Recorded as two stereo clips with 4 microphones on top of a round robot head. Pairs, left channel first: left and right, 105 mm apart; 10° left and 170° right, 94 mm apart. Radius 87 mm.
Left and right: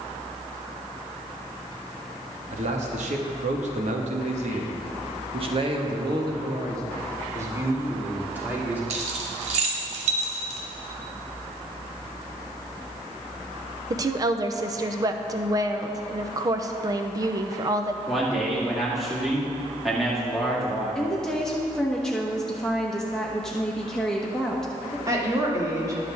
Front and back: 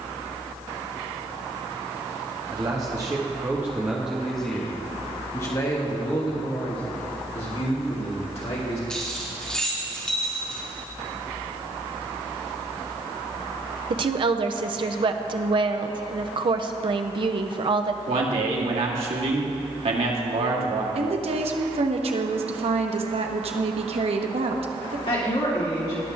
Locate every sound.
2.5 s a man speaking: 110° right, 1.8 m; by 8.8 s 15° right, 2.5 m
8.9 s keys jangling: 75° right, 1.7 m
13.9 s a woman speaking: 145° right, 0.8 m
18.1 s a man speaking: straight behind, 2 m
20.9 s a woman speaking: 175° left, 1.2 m
25.1 s a woman speaking: 30° right, 3 m